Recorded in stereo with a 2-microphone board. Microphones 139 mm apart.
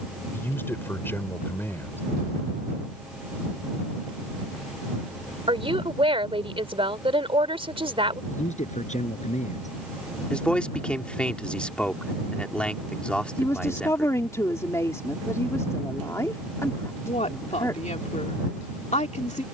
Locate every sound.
0.3 s a man speaking: 15° left (ahead or behind)
5.5 s a woman speaking: 45° right (ahead or behind)
8.3 s a man speaking: 60° left (ahead or behind)
10.3 s a man speaking: 10° left (ahead or behind)
13.4 s a woman speaking: 20° left (ahead or behind)
17.1 s a woman speaking: 60° left (ahead or behind)